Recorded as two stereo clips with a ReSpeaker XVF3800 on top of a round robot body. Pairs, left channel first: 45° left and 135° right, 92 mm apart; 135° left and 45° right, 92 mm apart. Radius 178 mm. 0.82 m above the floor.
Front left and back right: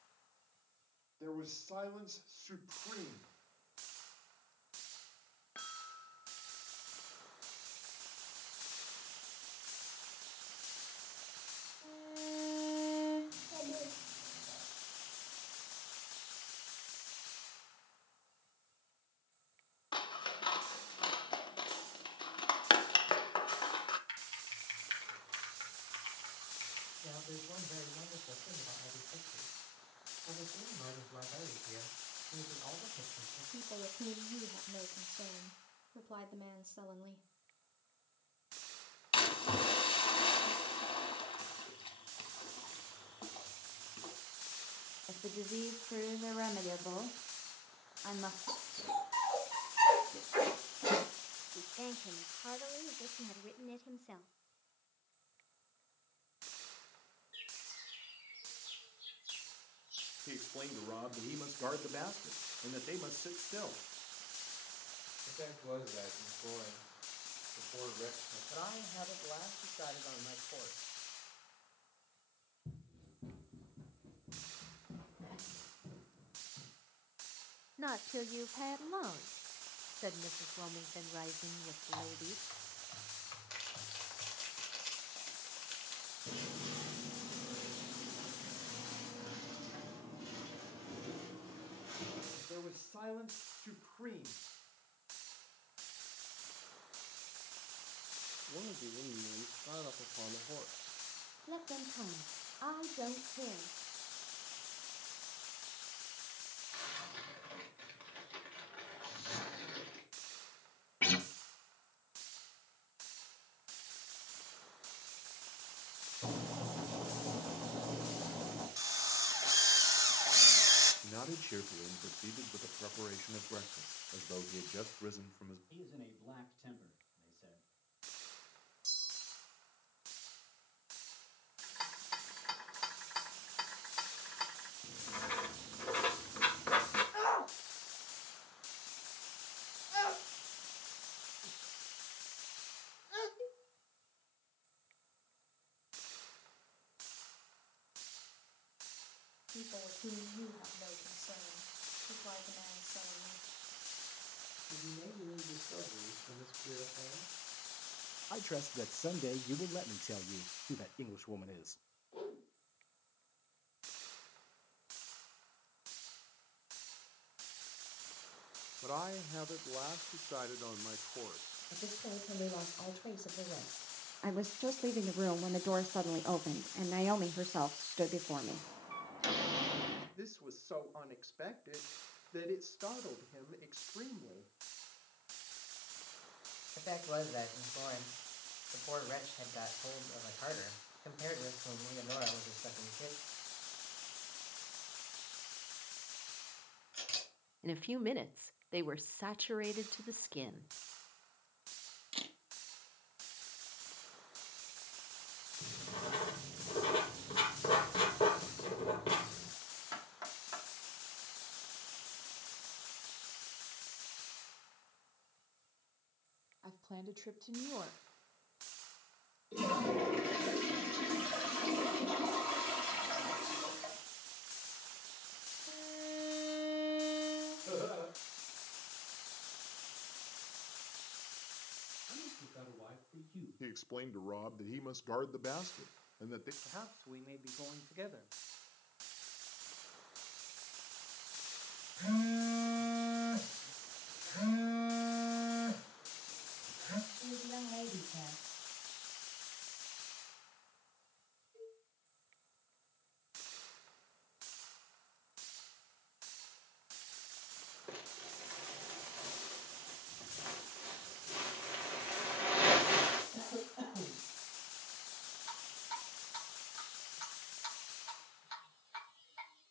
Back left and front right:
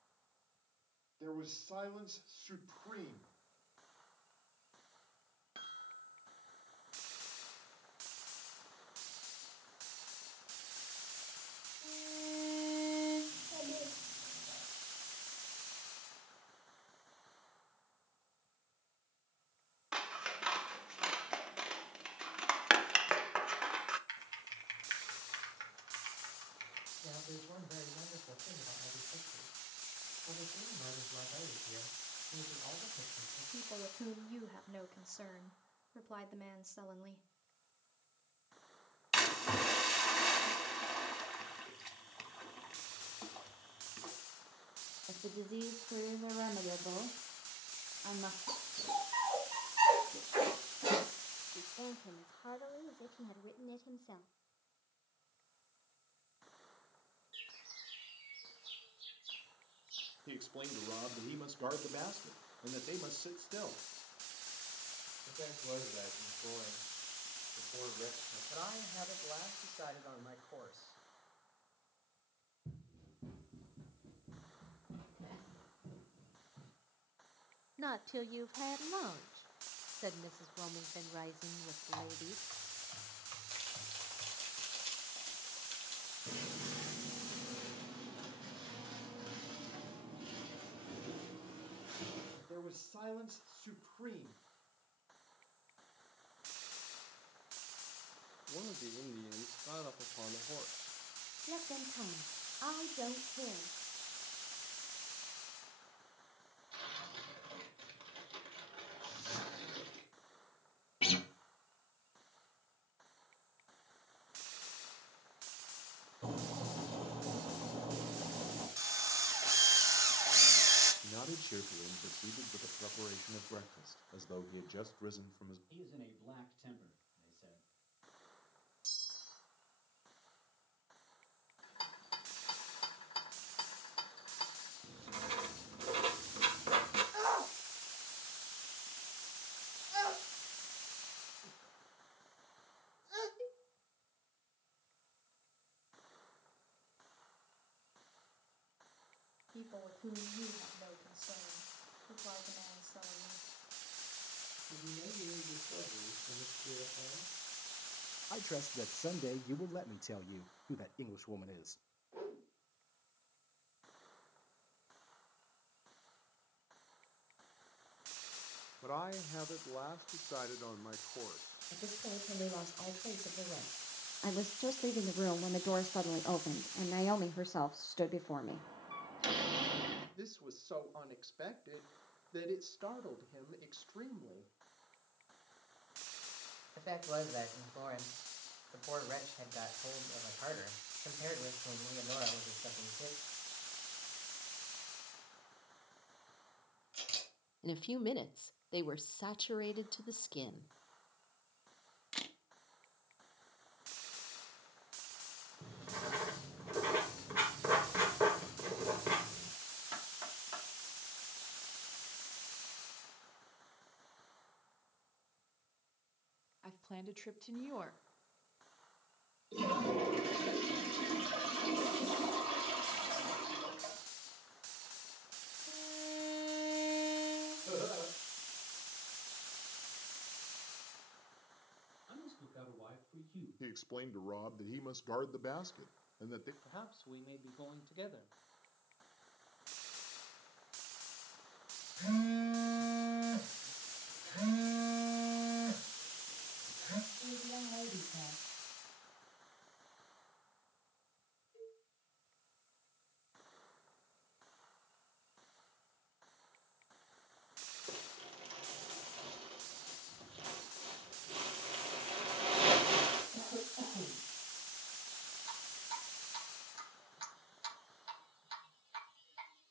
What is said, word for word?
There was silence supreme. Now, there's one very wonderful thing about Eddie's pictures. Over three mothers love Eddie here. He uses all the pictures for people with whom you have no concern, replied the man sullenly. If the disease proves irremediable, I must... She thanked him as heartily as if he had written it himself. He explained to Rob that he must guard the basket and that they must sit still. The fact was that before I, before Rick had... But I have at last decided on my course. Not till you've had lunch, said Missus Wilmington, rising with the ladies. There was silence supreme. One of the Indians got up upon a horse. Let them come. I don't care. He nodded cheerfully and proceeded with the preparation of breakfast, as though he had just risen from his... He is in a black temper, they said. People with whom you have no concern, replied the man sullenly. Have you made any discoveries from this queer affair? I trust that someday you will let me tell you who that Englishwoman is. But I have at last decided on my course. At this point, Henry lost all trace of the rest. I was just leaving the room when the door suddenly opened, and Naomi herself stood before me. This was so unexpected that it startled him extremely. The fact was that in Florence, the poor wretch had got hold of a Tartar, compared with whom Leonora was a sucking pig. In a few minutes, they were saturated to the skin. I've planned a trip to New York. I must look out a wife for you. He explained to Rob that he must guard the basket, and that they... Perhaps we may be going together. She is a young lady, sir.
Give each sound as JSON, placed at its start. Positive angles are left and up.
{"t": 1.2, "sound": "a man speaking", "azimuth_deg": -85, "distance_m": 3.0}
{"t": 5.5, "sound": "a chime", "azimuth_deg": -25, "distance_m": 1.3}
{"t": 11.8, "sound": "a violin", "azimuth_deg": -80, "distance_m": 4.5}
{"t": 13.3, "sound": "a child speaking", "azimuth_deg": -75, "distance_m": 3.5}
{"t": 19.9, "sound": "scissors", "azimuth_deg": 35, "distance_m": 0.9}
{"t": 24.1, "sound": "typing on a keyboard", "azimuth_deg": -95, "distance_m": 1.1}
{"t": 27.0, "sound": "a man speaking", "azimuth_deg": -65, "distance_m": 5.0}
{"t": 33.5, "sound": "a woman speaking", "azimuth_deg": -130, "distance_m": 1.2}
{"t": 39.1, "sound": "a splash", "azimuth_deg": 45, "distance_m": 2.0}
{"t": 45.1, "sound": "a woman speaking", "azimuth_deg": -50, "distance_m": 1.0}
{"t": 48.5, "sound": "a dog barking", "azimuth_deg": -85, "distance_m": 5.0}
{"t": 51.5, "sound": "a woman speaking", "azimuth_deg": 135, "distance_m": 0.9}
{"t": 57.3, "sound": "a bird", "azimuth_deg": -65, "distance_m": 1.2}
{"t": 60.3, "sound": "a man speaking", "azimuth_deg": -70, "distance_m": 1.2}
{"t": 65.3, "sound": "a man speaking", "azimuth_deg": -55, "distance_m": 5.5}
{"t": 68.5, "sound": "a man speaking", "azimuth_deg": 5, "distance_m": 1.8}
{"t": 72.7, "sound": "running footsteps", "azimuth_deg": -110, "distance_m": 1.8}
{"t": 77.8, "sound": "a woman speaking", "azimuth_deg": -85, "distance_m": 0.5}
{"t": 81.9, "sound": "typing on a keyboard", "azimuth_deg": -5, "distance_m": 1.7}
{"t": 83.5, "sound": "crumpling", "azimuth_deg": -50, "distance_m": 3.0}
{"t": 86.3, "sound": "footsteps", "azimuth_deg": -115, "distance_m": 0.8}
{"t": 92.5, "sound": "a man speaking", "azimuth_deg": -60, "distance_m": 1.6}
{"t": 98.5, "sound": "a man speaking", "azimuth_deg": -140, "distance_m": 0.6}
{"t": 101.5, "sound": "a woman speaking", "azimuth_deg": -95, "distance_m": 0.8}
{"t": 106.7, "sound": "tearing paper", "azimuth_deg": -60, "distance_m": 3.0}
{"t": 109.0, "sound": "a whoosh", "azimuth_deg": 45, "distance_m": 1.6}
{"t": 111.0, "sound": "a guitar", "azimuth_deg": 115, "distance_m": 0.6}
{"t": 116.2, "sound": "boiling", "azimuth_deg": -65, "distance_m": 5.0}
{"t": 118.8, "sound": "a drill", "azimuth_deg": -90, "distance_m": 1.4}
{"t": 121.0, "sound": "a man speaking", "azimuth_deg": 105, "distance_m": 0.8}
{"t": 125.7, "sound": "a man speaking", "azimuth_deg": -80, "distance_m": 5.0}
{"t": 128.8, "sound": "a bell", "azimuth_deg": -90, "distance_m": 3.0}
{"t": 131.6, "sound": "a rattle", "azimuth_deg": 135, "distance_m": 0.7}
{"t": 134.8, "sound": "writing", "azimuth_deg": -30, "distance_m": 0.8}
{"t": 137.1, "sound": "a shout", "azimuth_deg": -10, "distance_m": 1.0}
{"t": 143.4, "sound": "a cowbell", "azimuth_deg": 45, "distance_m": 1.1}
{"t": 149.5, "sound": "a woman speaking", "azimuth_deg": -10, "distance_m": 1.8}
{"t": 154.7, "sound": "a man speaking", "azimuth_deg": -60, "distance_m": 5.5}
{"t": 158.3, "sound": "a man speaking", "azimuth_deg": 95, "distance_m": 0.5}
{"t": 162.1, "sound": "a whoosh", "azimuth_deg": 20, "distance_m": 1.1}
{"t": 168.8, "sound": "a man speaking", "azimuth_deg": 180, "distance_m": 0.7}
{"t": 171.7, "sound": "a woman speaking", "azimuth_deg": 75, "distance_m": 1.5}
{"t": 174.2, "sound": "a woman speaking", "azimuth_deg": 175, "distance_m": 0.6}
{"t": 178.5, "sound": "a door slam", "azimuth_deg": -85, "distance_m": 2.0}
{"t": 180.2, "sound": "a woman speaking", "azimuth_deg": -80, "distance_m": 1.4}
{"t": 186.8, "sound": "a man speaking", "azimuth_deg": 0, "distance_m": 1.9}
{"t": 192.1, "sound": "a camera shutter", "azimuth_deg": -65, "distance_m": 4.5}
{"t": 197.6, "sound": "a woman speaking", "azimuth_deg": 155, "distance_m": 0.5}
{"t": 202.1, "sound": "a camera shutter", "azimuth_deg": -140, "distance_m": 0.8}
{"t": 205.6, "sound": "writing", "azimuth_deg": 25, "distance_m": 0.6}
{"t": 209.9, "sound": "knocking", "azimuth_deg": -80, "distance_m": 2.5}
{"t": 216.6, "sound": "a woman speaking", "azimuth_deg": -140, "distance_m": 1.0}
{"t": 219.5, "sound": "a toilet flushing", "azimuth_deg": -60, "distance_m": 3.5}
{"t": 225.7, "sound": "a violin", "azimuth_deg": -60, "distance_m": 3.0}
{"t": 227.7, "sound": "laughter", "azimuth_deg": -75, "distance_m": 2.0}
{"t": 232.1, "sound": "a man speaking", "azimuth_deg": -75, "distance_m": 5.5}
{"t": 233.6, "sound": "a man speaking", "azimuth_deg": 95, "distance_m": 0.5}
{"t": 236.6, "sound": "a man speaking", "azimuth_deg": 165, "distance_m": 1.0}
{"t": 242.0, "sound": "a phone buzzing", "azimuth_deg": -85, "distance_m": 4.0}
{"t": 247.1, "sound": "a woman speaking", "azimuth_deg": -75, "distance_m": 6.5}
{"t": 251.5, "sound": "a cowbell", "azimuth_deg": 160, "distance_m": 1.5}
{"t": 257.9, "sound": "crumpling", "azimuth_deg": -60, "distance_m": 2.0}
{"t": 263.3, "sound": "a cough", "azimuth_deg": -80, "distance_m": 6.0}
{"t": 265.5, "sound": "dripping", "azimuth_deg": -75, "distance_m": 6.0}